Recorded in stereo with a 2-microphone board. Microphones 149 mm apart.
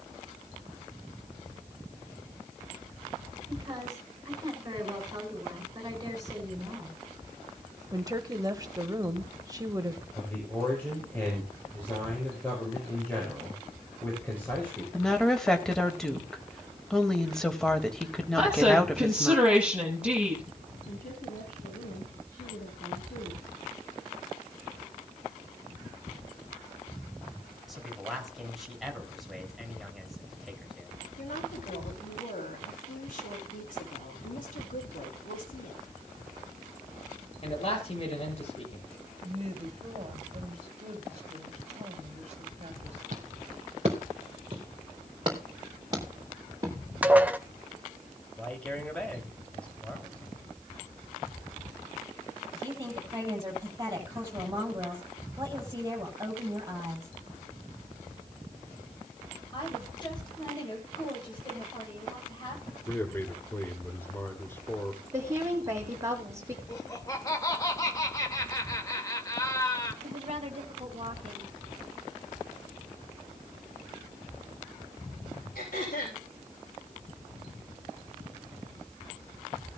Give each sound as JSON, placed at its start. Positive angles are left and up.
{"t": 3.5, "sound": "a woman speaking", "side_deg": -25, "distance_m": 6.5}
{"t": 7.9, "sound": "a woman speaking", "side_deg": -25, "distance_m": 1.2}
{"t": 10.2, "sound": "a man speaking", "side_deg": 10, "distance_m": 6.5}
{"t": 14.9, "sound": "a woman speaking", "side_deg": 5, "distance_m": 1.5}
{"t": 18.4, "sound": "a woman speaking", "side_deg": -5, "distance_m": 8.5}
{"t": 20.9, "sound": "a woman speaking", "side_deg": 80, "distance_m": 7.5}
{"t": 27.7, "sound": "a man speaking", "side_deg": 0, "distance_m": 3.5}
{"t": 31.2, "sound": "a woman speaking", "side_deg": 70, "distance_m": 4.5}
{"t": 37.4, "sound": "a man speaking", "side_deg": 45, "distance_m": 6.5}
{"t": 39.2, "sound": "a woman speaking", "side_deg": -50, "distance_m": 2.5}
{"t": 43.1, "sound": "footsteps", "side_deg": -55, "distance_m": 2.5}
{"t": 47.0, "sound": "dishes clattering", "side_deg": -10, "distance_m": 0.6}
{"t": 48.4, "sound": "a man speaking", "side_deg": 10, "distance_m": 2.0}
{"t": 52.5, "sound": "a woman speaking", "side_deg": -20, "distance_m": 9.5}
{"t": 59.5, "sound": "a woman speaking", "side_deg": 30, "distance_m": 7.0}
{"t": 62.8, "sound": "a man speaking", "side_deg": 15, "distance_m": 1.7}
{"t": 65.1, "sound": "a woman speaking", "side_deg": -20, "distance_m": 4.5}
{"t": 66.7, "sound": "laughter", "side_deg": 25, "distance_m": 1.3}
{"t": 70.0, "sound": "a woman speaking", "side_deg": -45, "distance_m": 2.0}
{"t": 75.5, "sound": "throat clearing", "side_deg": 85, "distance_m": 8.0}